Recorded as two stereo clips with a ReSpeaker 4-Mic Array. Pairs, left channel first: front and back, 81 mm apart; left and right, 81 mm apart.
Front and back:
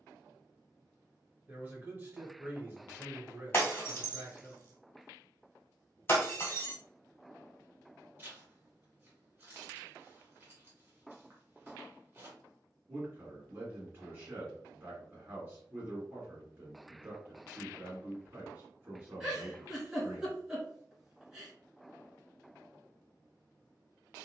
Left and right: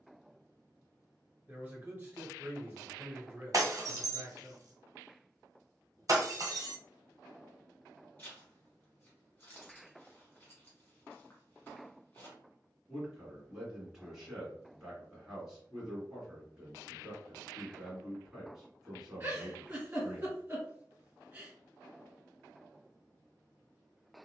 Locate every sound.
1.5 s a man speaking: 135° right, 1.5 m
3.5 s breaking glass: 55° right, 1.1 m
8.2 s a zipper: 140° left, 1.8 m
12.9 s a man speaking: 165° right, 1.9 m
19.2 s a giggle: 110° right, 1.7 m